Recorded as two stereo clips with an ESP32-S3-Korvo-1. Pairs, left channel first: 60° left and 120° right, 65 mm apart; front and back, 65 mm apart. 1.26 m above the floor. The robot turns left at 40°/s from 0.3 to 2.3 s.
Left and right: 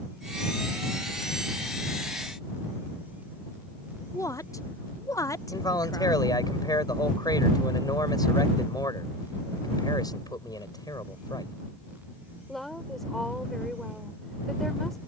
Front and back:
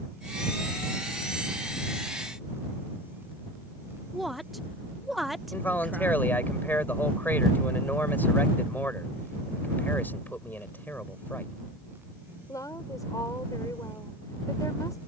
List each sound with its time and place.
4.1 s a woman speaking: 95° left
5.5 s a man speaking: 60° left
12.5 s a woman speaking: 25° right